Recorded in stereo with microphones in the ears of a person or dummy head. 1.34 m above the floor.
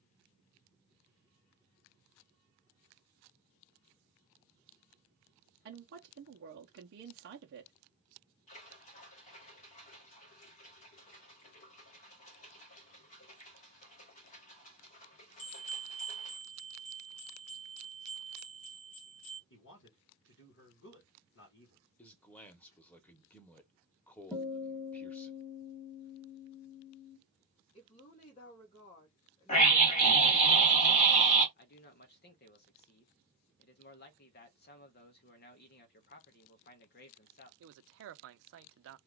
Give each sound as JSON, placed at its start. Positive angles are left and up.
{"t": 5.7, "sound": "a woman speaking", "side_deg": -60, "distance_m": 0.7}
{"t": 8.5, "sound": "a splash", "side_deg": 45, "distance_m": 1.5}
{"t": 15.4, "sound": "a bell", "side_deg": 45, "distance_m": 1.3}
{"t": 19.5, "sound": "a man speaking", "side_deg": 75, "distance_m": 1.7}
{"t": 22.0, "sound": "a man speaking", "side_deg": 10, "distance_m": 0.8}
{"t": 24.3, "sound": "a guitar", "side_deg": 10, "distance_m": 1.1}
{"t": 27.7, "sound": "a woman speaking", "side_deg": 35, "distance_m": 1.4}
{"t": 29.5, "sound": "a scream", "side_deg": 40, "distance_m": 1.6}
{"t": 31.6, "sound": "a man speaking", "side_deg": 45, "distance_m": 0.8}
{"t": 37.6, "sound": "a man speaking", "side_deg": -70, "distance_m": 0.6}